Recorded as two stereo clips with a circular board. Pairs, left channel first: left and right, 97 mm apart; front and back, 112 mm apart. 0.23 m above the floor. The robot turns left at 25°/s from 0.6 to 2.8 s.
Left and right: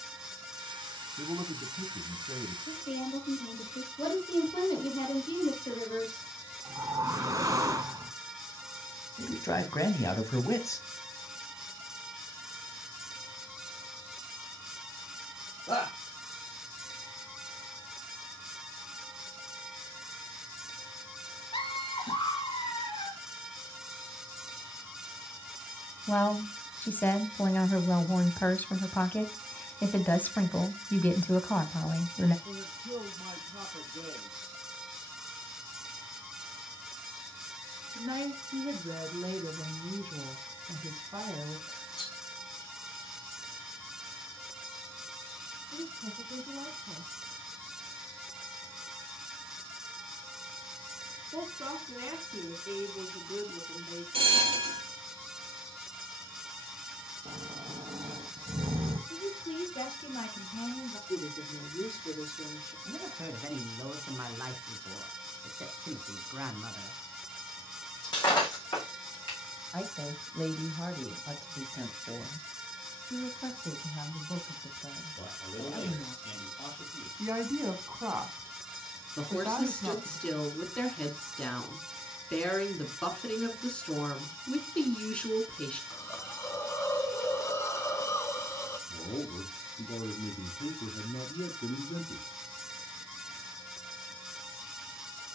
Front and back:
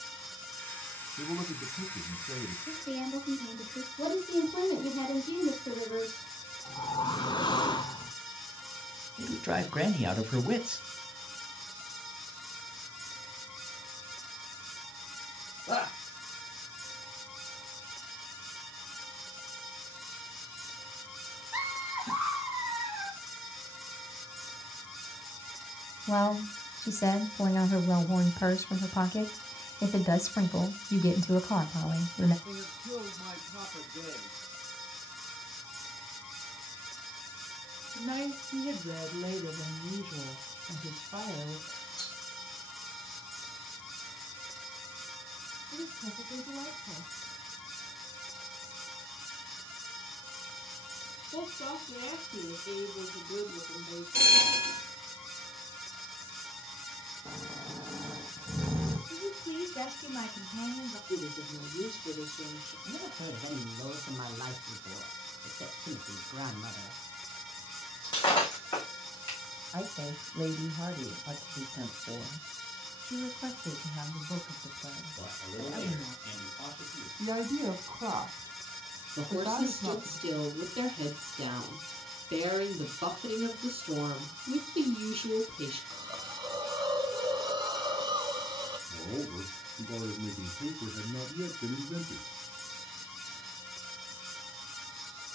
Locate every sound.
1.2 s a man speaking: 85° right, 1.5 m; by 2.6 s 120° right, 1.5 m
2.7 s a woman speaking: 80° left, 3.5 m; by 3.9 s 75° left, 3.5 m
4.0 s a woman speaking: 45° left, 4 m
6.7 s a whoosh: 40° right, 1.2 m
9.2 s a man speaking: 105° left, 1.7 m
15.7 s a shout: 45° left, 7.5 m
21.5 s laughter: 95° left, 2.5 m
26.1 s a woman speaking: 35° left, 1.2 m
32.5 s a man speaking: 120° right, 4 m
37.9 s a woman speaking: 135° right, 3.5 m
41.7 s cutlery clinking: 50° left, 5.5 m
45.7 s a woman speaking: 75° right, 1.8 m
51.3 s a woman speaking: 30° right, 2 m
54.1 s a bell: 110° right, 3.5 m
57.2 s snoring: 110° right, 2 m
59.1 s a woman speaking: 60° left, 4 m
61.1 s a woman speaking: 40° left, 8 m
62.9 s a woman speaking: 155° right, 1.8 m
68.0 s breaking glass: 50° left, 7 m
69.7 s a woman speaking: 175° left, 1.0 m
73.0 s a woman speaking: 85° left, 1.1 m
75.2 s a man speaking: 65° left, 6 m
77.2 s a woman speaking: 145° right, 1.9 m
79.2 s a woman speaking: 170° left, 3 m
85.9 s a hiss: 145° left, 1.2 m
88.9 s a man speaking: 105° left, 2.5 m